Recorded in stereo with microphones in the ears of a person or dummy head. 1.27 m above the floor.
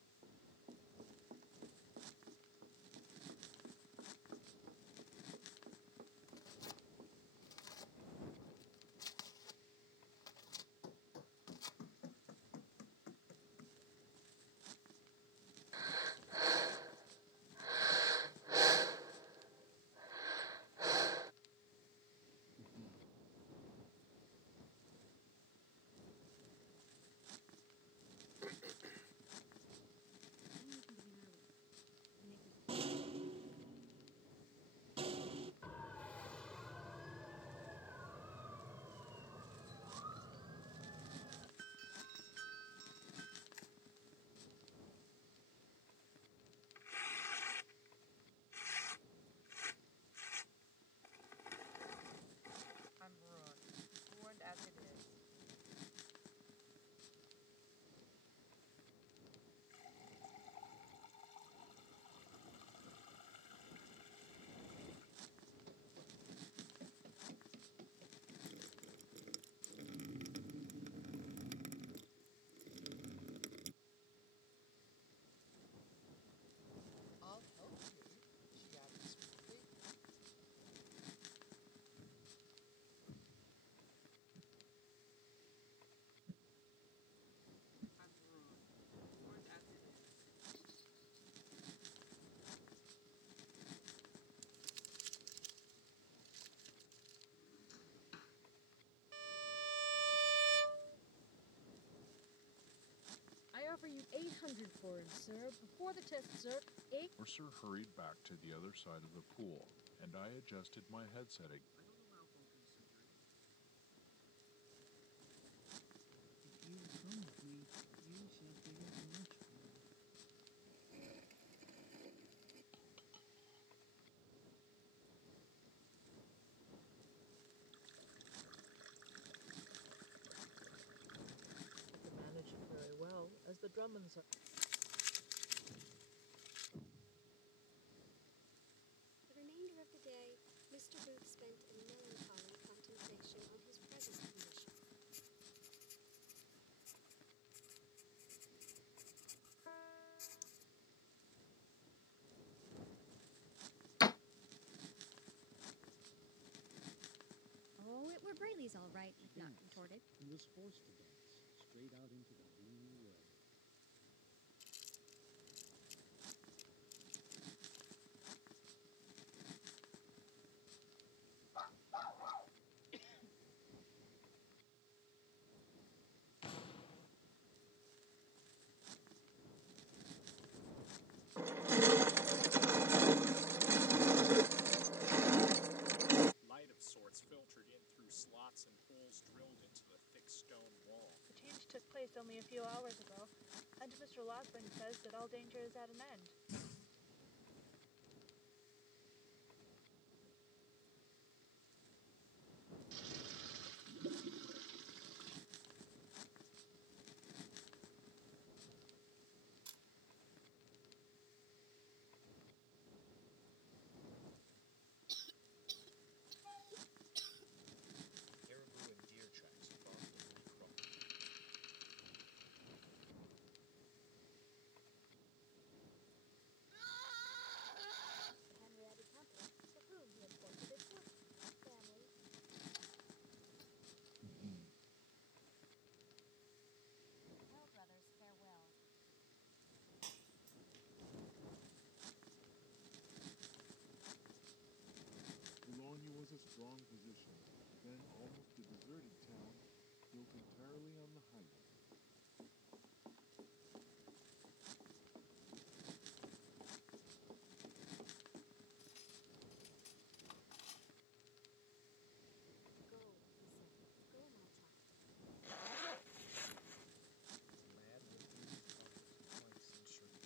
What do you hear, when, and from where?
0.2 s running footsteps: 35° right (ahead or behind); by 7.2 s 40° right (ahead or behind)
6.3 s tearing paper: 25° left (ahead or behind)
10.8 s running footsteps: 60° left (ahead or behind); by 13.8 s 70° left (ahead or behind)
15.7 s breathing: 15° right (ahead or behind)
22.6 s breathing: 5° right (ahead or behind)
28.4 s throat clearing: 5° right (ahead or behind)
30.6 s a woman speaking: 10° left (ahead or behind)
32.7 s a rattle: 35° right (ahead or behind)
35.6 s a siren: 5° left (ahead or behind); by 41.5 s 30° right (ahead or behind)
41.6 s a doorbell: 75° right (ahead or behind)
43.5 s crushing: 40° left (ahead or behind)
46.8 s tearing paper: 20° left (ahead or behind)
53.0 s a woman speaking: 20° right (ahead or behind)
59.7 s a running tap: 40° left (ahead or behind)
65.7 s running footsteps: 60° right (ahead or behind); by 68.3 s 40° right (ahead or behind)
68.5 s dripping: 45° right (ahead or behind)
77.2 s a woman speaking: 30° left (ahead or behind)
82.0 s a thud: 70° left (ahead or behind)
84.3 s a whoosh: 80° right
88.0 s a woman speaking: 75° left (ahead or behind)
90.5 s writing: 10° left (ahead or behind)
94.4 s crumpling: 80° right
97.3 s a drawer: 70° left (ahead or behind)
99.1 s a violin: 65° right (ahead or behind)
103.5 s a woman speaking: 25° left (ahead or behind)
107.2 s a man speaking: 25° left (ahead or behind)
111.7 s a man speaking: 70° right (ahead or behind)
116.4 s a woman speaking: 50° right (ahead or behind)
120.7 s crushing: 45° right (ahead or behind)
122.7 s a dropped coin: 10° right (ahead or behind)
127.7 s a running tap: 90° right
131.9 s a woman speaking: 75° right (ahead or behind)
134.3 s crumpling: 65° left (ahead or behind)
135.7 s a thud: 5° left (ahead or behind)
139.3 s a woman speaking: 45° right (ahead or behind)
144.0 s writing: 80° left
149.7 s a piano: 55° left (ahead or behind)
154.0 s a door slam: 20° left (ahead or behind)
157.8 s a woman speaking: 60° right (ahead or behind)
159.2 s a man speaking: 35° right (ahead or behind)
164.6 s chewing: 45° left (ahead or behind)
171.6 s a dog barking: 25° left (ahead or behind)
172.9 s a cough: 40° left (ahead or behind)
176.4 s an explosion: 25° left (ahead or behind)
181.4 s crushing: 10° right (ahead or behind)
186.4 s a man speaking: 85° left
191.3 s a woman speaking: 5° right (ahead or behind)
196.5 s an explosion: 75° left (ahead or behind)
202.9 s a toilet flushing: 80° right
209.7 s a camera shutter: 30° right (ahead or behind)
215.1 s a cough: 20° right (ahead or behind)
216.4 s a flute: 5° right (ahead or behind)
218.5 s a man speaking: 70° right (ahead or behind)
220.8 s a rattle: 60° left (ahead or behind)
226.7 s crying: 55° right (ahead or behind)
228.5 s a woman speaking: 10° right (ahead or behind)
232.5 s keys jangling: 30° left (ahead or behind)
234.2 s breathing: 40° right (ahead or behind)
237.5 s a woman speaking: 20° left (ahead or behind)
240.0 s breaking glass: 75° right (ahead or behind)
245.6 s a man speaking: 20° left (ahead or behind)
251.9 s running footsteps: 15° right (ahead or behind); by 258.5 s 40° right (ahead or behind)
258.8 s cutlery clinking: 40° left (ahead or behind)
262.8 s a woman speaking: 70° left (ahead or behind)
265.4 s a zipper: 10° left (ahead or behind)
267.6 s a man speaking: 75° left (ahead or behind)